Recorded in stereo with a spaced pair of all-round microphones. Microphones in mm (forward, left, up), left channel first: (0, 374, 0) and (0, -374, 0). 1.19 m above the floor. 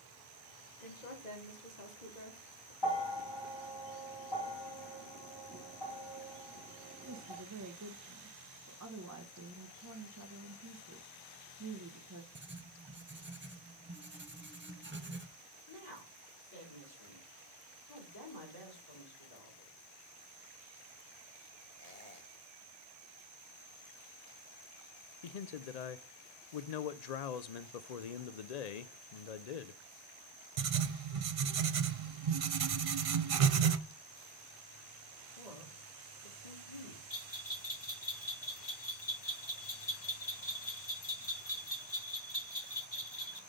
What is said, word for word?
Thanks right then, Mistress Housekeeper. This was a very good plan. Otherwise they would have torn each other in pieces, merely because... Now, said Miss Reed, I've done my best for Mister Darby. He hinted that I would know what drowse meant before the end of the day, and I did. Or, it's confused.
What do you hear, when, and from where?
0.8 s a woman speaking: 65° left (ahead or behind), 1.4 m
2.8 s a bell: 35° left (ahead or behind), 2 m
7.1 s a woman speaking: 25° right (ahead or behind), 0.8 m
12.3 s writing: 15° right (ahead or behind), 0.7 m
15.7 s a woman speaking: 30° left (ahead or behind), 3 m
21.8 s a squeak: 55° left (ahead or behind), 1.3 m
25.2 s a man speaking: 60° left (ahead or behind), 0.6 m
30.6 s writing: 50° right (ahead or behind), 0.6 m
35.4 s a man speaking: 60° left (ahead or behind), 3 m
37.1 s a bell: 75° left (ahead or behind), 3.5 m